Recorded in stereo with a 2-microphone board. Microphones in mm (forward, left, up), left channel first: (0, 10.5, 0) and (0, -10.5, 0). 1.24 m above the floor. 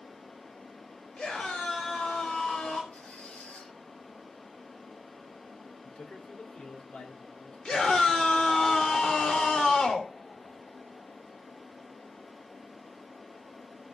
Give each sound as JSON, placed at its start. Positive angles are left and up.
{"t": 1.2, "sound": "a scream", "side_deg": 70, "distance_m": 5.5}
{"t": 2.9, "sound": "a squeak", "side_deg": 85, "distance_m": 9.5}
{"t": 5.8, "sound": "a man speaking", "side_deg": 70, "distance_m": 3.5}
{"t": 7.7, "sound": "a scream", "side_deg": 40, "distance_m": 3.5}